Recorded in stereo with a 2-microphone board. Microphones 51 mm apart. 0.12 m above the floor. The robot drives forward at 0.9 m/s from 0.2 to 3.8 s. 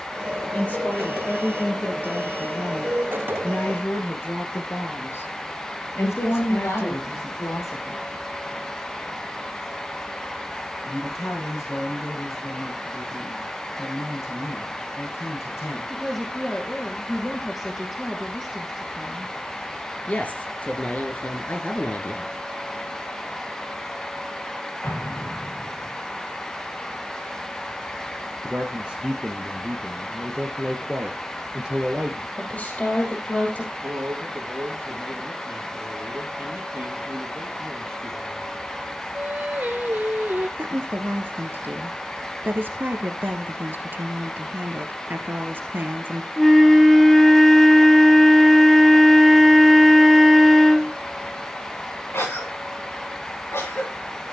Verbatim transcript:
In spite of everything he had done for love, Naivu had dropped the bombs. And this acted as a philosophy. In the times the invaders were meant to be deep, from nine to nine, or ten to ten. Because if we are ill, he won't have such a terrible distance to climb. Yes, said my young friend, I have an idea. The darkness deepened and deepened, and they both lay quiet, until a light. But the star that dwelt at moreover, the boys were made listening for a little tiny thing between a great deal of sweetheart. That was the wise thing to do. But his pride rebelled against returning empty-handed, after all his plans, and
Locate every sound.
0.5 s a woman speaking: 30° left (ahead or behind), 4 m; by 7.0 s 55° left (ahead or behind), 2.5 m
6.0 s a woman speaking: 70° left (ahead or behind), 4.5 m
10.8 s a man speaking: 75° left (ahead or behind), 7.5 m
15.9 s a woman speaking: 10° left (ahead or behind), 2.5 m
20.1 s a woman speaking: 35° left (ahead or behind), 2 m
24.8 s an explosion: 60° left (ahead or behind), 7 m
28.4 s a man speaking: 20° right (ahead or behind), 1.6 m
32.4 s a woman speaking: 30° left (ahead or behind), 4 m
33.8 s a man speaking: 50° right (ahead or behind), 2.5 m
39.1 s singing: 40° right (ahead or behind), 1.0 m
40.6 s a woman speaking: 45° right (ahead or behind), 2.0 m
46.4 s a flute: 5° left (ahead or behind), 0.9 m
52.1 s a cough: 55° left (ahead or behind), 9 m